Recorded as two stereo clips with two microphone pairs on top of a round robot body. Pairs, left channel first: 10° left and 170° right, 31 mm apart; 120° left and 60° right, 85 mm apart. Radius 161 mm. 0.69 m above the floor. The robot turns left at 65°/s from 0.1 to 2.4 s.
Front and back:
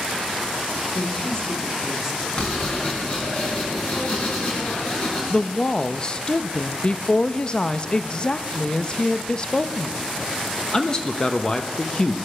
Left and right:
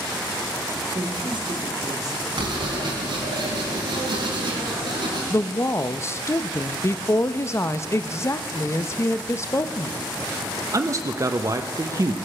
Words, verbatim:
The wall stood there before his eyes exactly as he had bespoken. I must look out a while for Hugh.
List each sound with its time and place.
0.9 s a woman speaking: 25° right, 1.8 m; by 2.2 s 105° right, 1.8 m
2.4 s writing: 30° right, 4.5 m
5.3 s a woman speaking: 70° left, 0.7 m
10.7 s a man speaking: 55° right, 1.1 m